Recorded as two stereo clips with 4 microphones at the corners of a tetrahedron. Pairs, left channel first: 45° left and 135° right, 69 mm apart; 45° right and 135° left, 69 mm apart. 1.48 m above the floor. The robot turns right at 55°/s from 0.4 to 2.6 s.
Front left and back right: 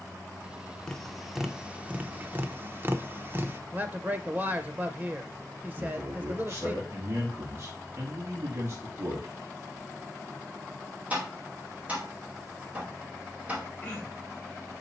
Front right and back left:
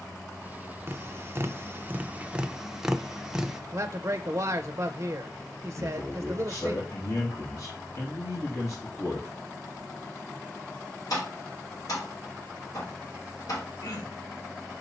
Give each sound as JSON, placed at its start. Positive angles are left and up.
{"t": 0.9, "sound": "tapping", "azimuth_deg": 115, "distance_m": 0.6}
{"t": 3.7, "sound": "a man speaking", "azimuth_deg": 170, "distance_m": 0.6}
{"t": 5.8, "sound": "a man speaking", "azimuth_deg": -85, "distance_m": 3.0}
{"t": 11.1, "sound": "tapping", "azimuth_deg": -65, "distance_m": 2.0}
{"t": 13.8, "sound": "throat clearing", "azimuth_deg": -25, "distance_m": 1.8}